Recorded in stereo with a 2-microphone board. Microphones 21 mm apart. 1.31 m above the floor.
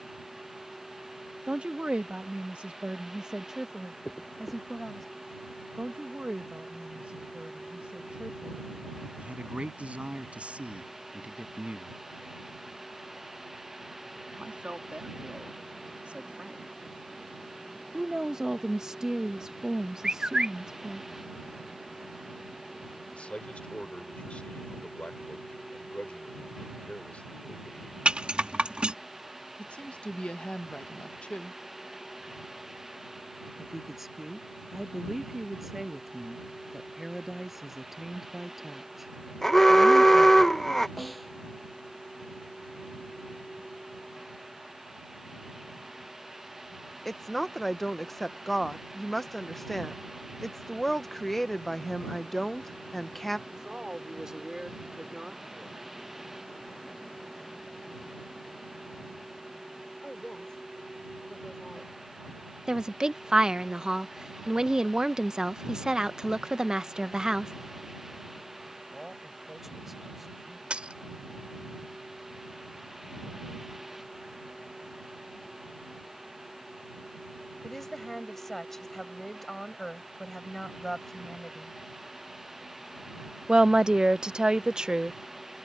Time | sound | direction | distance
1.5 | a woman speaking | 65° right (ahead or behind) | ?
4.0 | a dropped coin | 40° left (ahead or behind) | ?
5.8 | a woman speaking | 75° right (ahead or behind) | ?
9.2 | a man speaking | 85° right | ?
14.3 | a woman speaking | 80° right | ?
17.9 | a woman speaking | 35° right (ahead or behind) | ?
20.0 | a bird | 45° right (ahead or behind) | ?
23.1 | a man speaking | 75° left (ahead or behind) | ?
28.1 | a rattle | 60° right (ahead or behind) | ?
29.6 | a woman speaking | 75° left (ahead or behind) | ?
33.6 | a woman speaking | 10° right (ahead or behind) | ?
39.4 | an alarm | 15° left (ahead or behind) | ?
41.0 | a snare drum | centre (ahead or behind) | ?
47.0 | a woman speaking | 10° left (ahead or behind) | ?
53.5 | a woman speaking | 25° right (ahead or behind) | ?
60.0 | a woman speaking | 35° left (ahead or behind) | ?
62.7 | a woman speaking | 35° right (ahead or behind) | ?
68.9 | a man speaking | 10° right (ahead or behind) | ?
70.7 | a dropped coin | 70° right (ahead or behind) | ?
77.6 | a woman speaking | 15° left (ahead or behind) | ?
83.5 | a woman speaking | 40° right (ahead or behind) | ?